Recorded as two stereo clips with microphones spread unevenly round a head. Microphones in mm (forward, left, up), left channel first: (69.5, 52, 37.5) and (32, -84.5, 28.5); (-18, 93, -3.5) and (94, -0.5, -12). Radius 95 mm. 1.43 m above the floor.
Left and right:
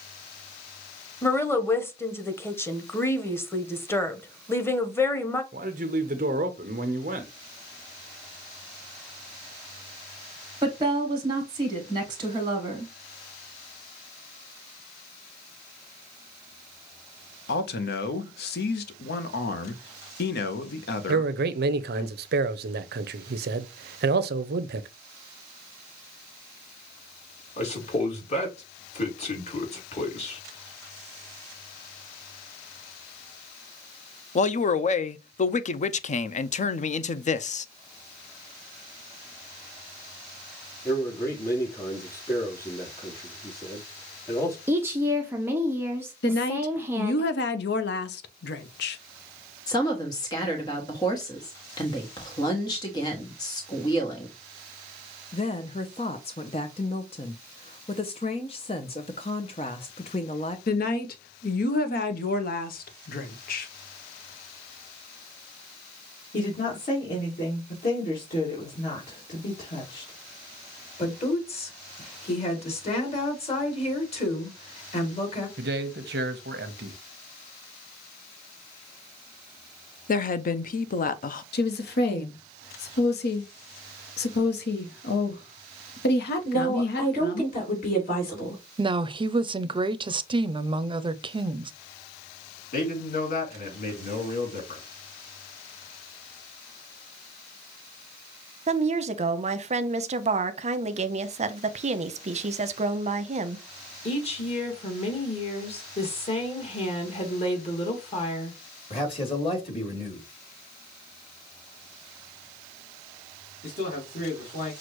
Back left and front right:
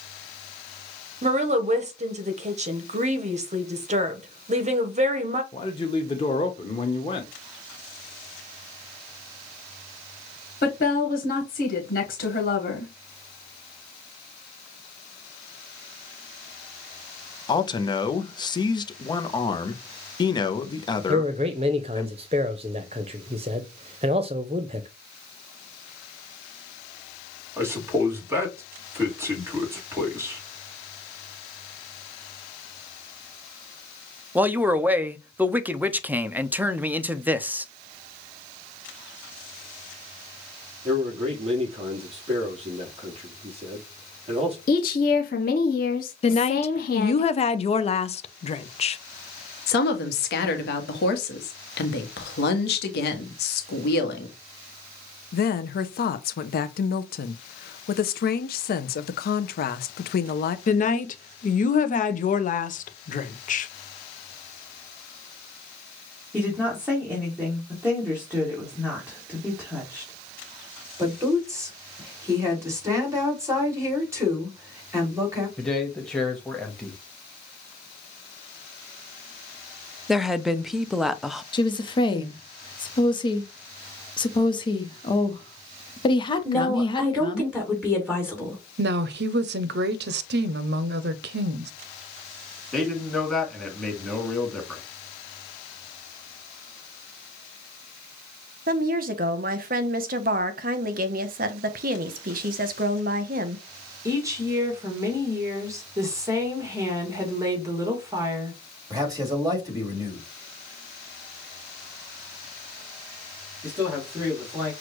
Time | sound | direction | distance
1.2 | a woman speaking | straight ahead | 1.1 m
5.5 | a man speaking | 155° right | 0.8 m
10.6 | a woman speaking | 170° right | 1.3 m
17.5 | a man speaking | 80° left | 0.9 m
21.1 | a man speaking | 100° right | 0.5 m
27.6 | a man speaking | 30° left | 2.5 m
34.4 | a man speaking | 35° left | 0.6 m
40.9 | a man speaking | 10° left | 3.5 m
44.7 | a woman speaking | straight behind | 0.8 m
46.2 | a woman speaking | 90° left | 0.6 m
49.7 | a woman speaking | 145° left | 1.3 m
55.3 | a woman speaking | 135° left | 0.6 m
60.7 | a woman speaking | 105° left | 0.8 m
66.3 | a woman speaking | 40° left | 2.5 m
71.0 | a woman speaking | 30° left | 3 m
75.6 | a man speaking | 135° right | 0.9 m
80.1 | a woman speaking | 45° left | 0.7 m
81.5 | a woman speaking | 80° left | 1.1 m
86.5 | a woman speaking | 45° left | 2.5 m
88.8 | a woman speaking | 50° right | 0.6 m
92.7 | a man speaking | 50° left | 2.5 m
98.7 | a woman speaking | 65° right | 0.7 m
104.0 | a woman speaking | 30° left | 2.0 m
108.9 | a man speaking | 25° left | 3 m
113.6 | a man speaking | 35° left | 2 m